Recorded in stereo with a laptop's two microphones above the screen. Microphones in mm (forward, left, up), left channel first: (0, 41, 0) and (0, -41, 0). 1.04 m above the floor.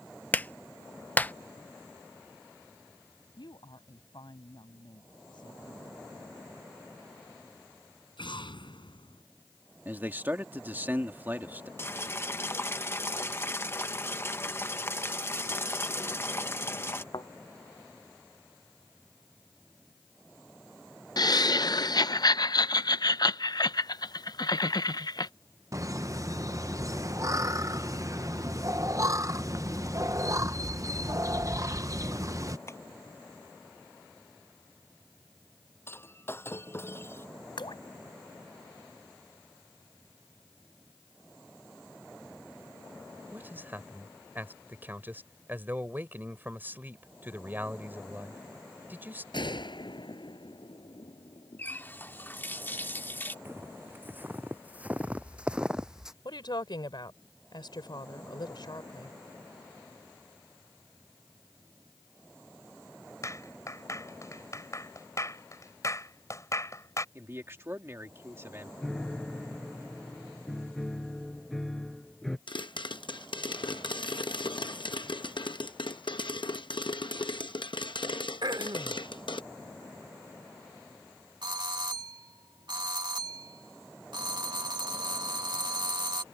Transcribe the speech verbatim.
You are a fine young man, said he. As they started to descend the flight of steps, "What has happened?" asked the Countess, as though awakening from a sleep to the realities of life. "Did you st- What are you talking about?" asked her father, a little sharply. In the extraordinary case of Am-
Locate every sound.
0.3 s a clap: 20° left (ahead or behind)
3.4 s a woman speaking: 70° left (ahead or behind)
8.2 s an explosion: 75° left (ahead or behind)
9.8 s a man speaking: 20° right (ahead or behind)
11.8 s boiling: 30° left (ahead or behind)
17.1 s a thud: 70° left (ahead or behind)
21.2 s laughter: 55° left (ahead or behind)
25.7 s laughter: 40° right (ahead or behind)
32.7 s tapping: 35° left (ahead or behind)
35.9 s breaking glass: 30° left (ahead or behind)
37.6 s dripping: 70° left (ahead or behind)
43.3 s a man speaking: 20° right (ahead or behind)
49.3 s a gunshot: 70° left (ahead or behind)
51.6 s a running tap: 25° left (ahead or behind)
53.5 s footsteps: 25° right (ahead or behind); by 56.1 s 5° right (ahead or behind)
56.2 s a woman speaking: 65° left (ahead or behind)
63.2 s a clap: 40° left (ahead or behind)
67.2 s a man speaking: 30° right (ahead or behind)
68.8 s a piano: 5° left (ahead or behind)
72.5 s a pop: 75° left (ahead or behind)
78.4 s throat clearing: 65° right (ahead or behind)
81.4 s a doorbell: 60° right (ahead or behind)